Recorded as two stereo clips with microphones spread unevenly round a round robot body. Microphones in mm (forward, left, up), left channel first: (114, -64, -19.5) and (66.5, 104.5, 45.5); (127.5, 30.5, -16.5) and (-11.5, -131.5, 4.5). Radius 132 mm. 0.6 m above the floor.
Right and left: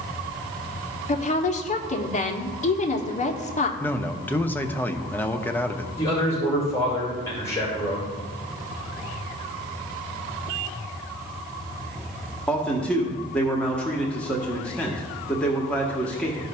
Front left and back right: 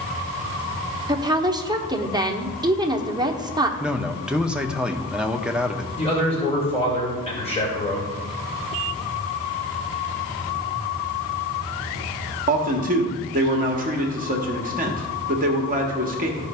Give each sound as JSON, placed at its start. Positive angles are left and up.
{"t": 1.1, "sound": "a woman speaking", "azimuth_deg": -60, "distance_m": 1.1}
{"t": 3.8, "sound": "a man speaking", "azimuth_deg": -40, "distance_m": 0.6}
{"t": 6.0, "sound": "a man speaking", "azimuth_deg": -10, "distance_m": 2.5}
{"t": 12.5, "sound": "a man speaking", "azimuth_deg": -115, "distance_m": 1.0}